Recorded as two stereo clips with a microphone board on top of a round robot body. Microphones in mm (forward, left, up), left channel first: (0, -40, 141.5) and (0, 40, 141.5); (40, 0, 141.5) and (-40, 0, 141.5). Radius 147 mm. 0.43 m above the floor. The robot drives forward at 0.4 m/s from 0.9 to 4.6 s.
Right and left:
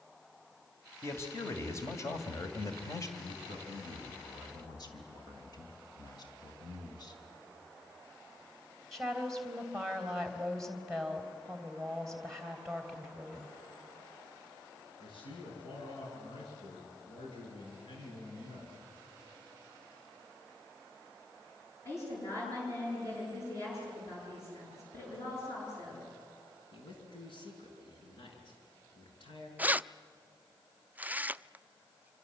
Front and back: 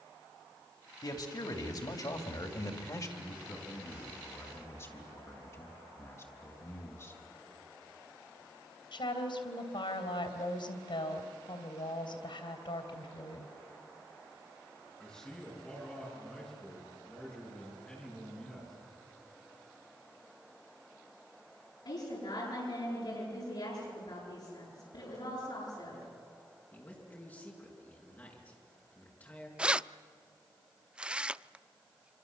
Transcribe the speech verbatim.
The obscurity is much oftener in the possession. Intravenous guidance methodology, Mexico and U S. Shadows from the firelight rose and fell upon the walls of the half-darkened room. I see a far-off nightstick, larger than anyone yet. I used to thought my nan would get enthusiastic about these scents, but it was all soft soap. He withdrew secretly at night and retired.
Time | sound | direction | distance
1.0 | a man speaking | 35° right | 3 m
3.2 | a man speaking | 50° right | 4 m
8.9 | a woman speaking | 5° right | 3 m
15.0 | a man speaking | 80° right | 8.5 m
21.9 | a woman speaking | 35° right | 10 m
26.7 | a man speaking | 70° right | 6 m
29.6 | keys jangling | 120° left | 0.6 m